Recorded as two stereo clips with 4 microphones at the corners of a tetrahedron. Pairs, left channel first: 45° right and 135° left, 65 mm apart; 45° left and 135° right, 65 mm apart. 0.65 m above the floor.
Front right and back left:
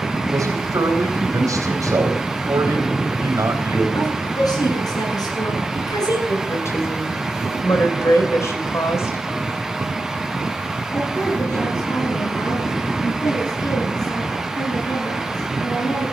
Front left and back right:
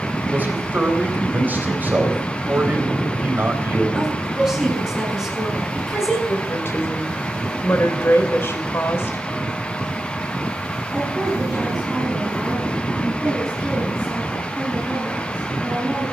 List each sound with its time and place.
0.3 s a man speaking: 165° left, 3.5 m
4.0 s a woman speaking: 55° right, 7.5 m
6.3 s a woman speaking: 5° right, 3.5 m
10.9 s a woman speaking: 50° right, 7.5 m